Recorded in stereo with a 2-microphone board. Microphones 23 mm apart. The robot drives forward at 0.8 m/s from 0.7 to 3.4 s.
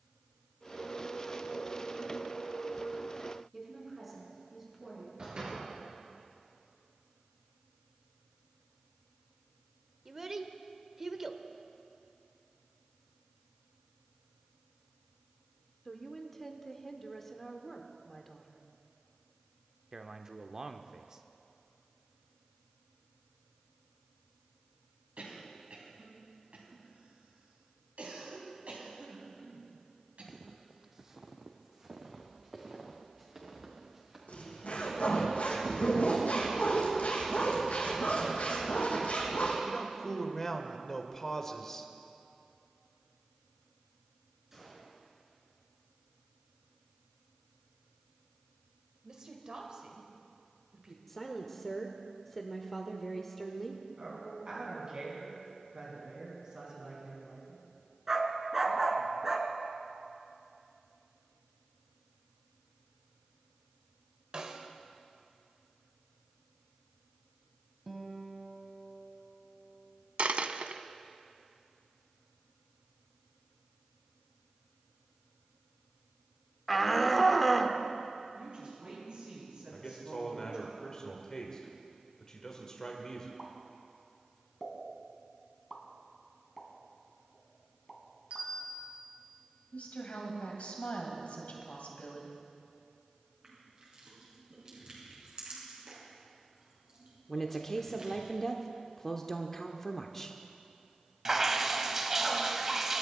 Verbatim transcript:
Give him a present. He's poor, you know. You ready? Here we go. So you intend to hinder us in our work, my daughter? Caroline drew a long face. You don't fool around with no pauses. Mister Dobson? Repeat. Silence, sir, said my father very sternly. Oh, I don't care. cried the bear, saucy like and everlasting. You just wait and see, said I guess it's all a matter of personal taste, but she doesn't strike me as... Mister Halifax smiled at such a possibility. When it's a case of life and death, clothes don't count for much.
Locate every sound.
3.5 s a woman speaking: 10° right (ahead or behind), 5.5 m
5.2 s a door slam: 40° right (ahead or behind), 6 m
10.1 s a child speaking: 15° right (ahead or behind), 1.0 m
15.8 s a woman speaking: 15° left (ahead or behind), 1.1 m
19.9 s a man speaking: 20° right (ahead or behind), 0.7 m
25.2 s a cough: 70° right (ahead or behind), 3.5 m
30.3 s footsteps: 15° right (ahead or behind), 0.6 m; by 34.2 s 20° right (ahead or behind), 4 m
34.3 s a zipper: 80° left, 4.5 m
39.6 s a man speaking: 20° left (ahead or behind), 1.3 m
44.5 s a gunshot: 15° right (ahead or behind), 6.5 m
49.0 s a woman speaking: 30° right (ahead or behind), 2 m
51.1 s a woman speaking: 10° left (ahead or behind), 0.9 m
54.0 s a man speaking: 40° right (ahead or behind), 5 m
58.1 s a dog barking: 20° right (ahead or behind), 1.4 m
64.3 s a snare drum: 35° right (ahead or behind), 1.1 m
67.9 s a guitar: 5° right (ahead or behind), 1.4 m
70.2 s a dropped coin: 65° right (ahead or behind), 0.6 m
76.7 s a shout: 10° left (ahead or behind), 1.0 m
78.3 s a woman speaking: 45° right (ahead or behind), 5.5 m
79.7 s a man speaking: 30° left (ahead or behind), 1.5 m
83.4 s a pop: 5° left (ahead or behind), 2 m
88.3 s a bell: 60° right (ahead or behind), 4.5 m
89.7 s a woman speaking: 70° left (ahead or behind), 2.5 m
93.4 s crushing: 35° right (ahead or behind), 4.5 m
97.3 s a woman speaking: 20° left (ahead or behind), 0.8 m
101.2 s dripping: 20° right (ahead or behind), 1.1 m